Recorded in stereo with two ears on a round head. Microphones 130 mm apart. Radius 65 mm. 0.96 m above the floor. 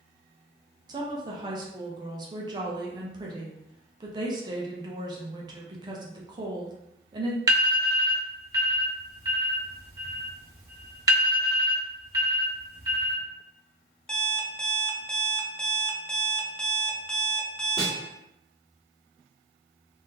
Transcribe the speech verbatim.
Some of the high school girls were jolly and pretty, but they stayed indoors in winter because of the cold, and in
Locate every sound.
0.9 s a woman speaking: 30° right (ahead or behind), 0.8 m
7.5 s an alarm: 25° right (ahead or behind), 1.2 m
14.1 s an alarm clock: 5° left (ahead or behind), 0.5 m
17.8 s a snare drum: centre (ahead or behind), 1.7 m